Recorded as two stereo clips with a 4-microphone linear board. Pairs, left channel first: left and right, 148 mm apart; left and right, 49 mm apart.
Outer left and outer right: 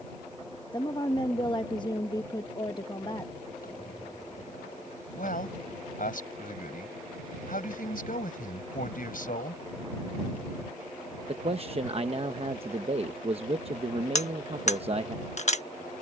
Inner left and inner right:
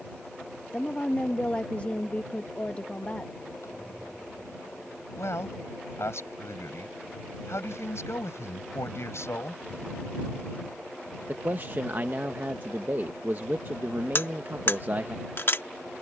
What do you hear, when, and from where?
0.7 s a woman speaking: 30° left (ahead or behind)
3.6 s a squeak: 80° left
5.2 s a man speaking: 70° left (ahead or behind)
11.3 s a man speaking: 40° right (ahead or behind)
14.2 s cutlery clinking: 50° left (ahead or behind)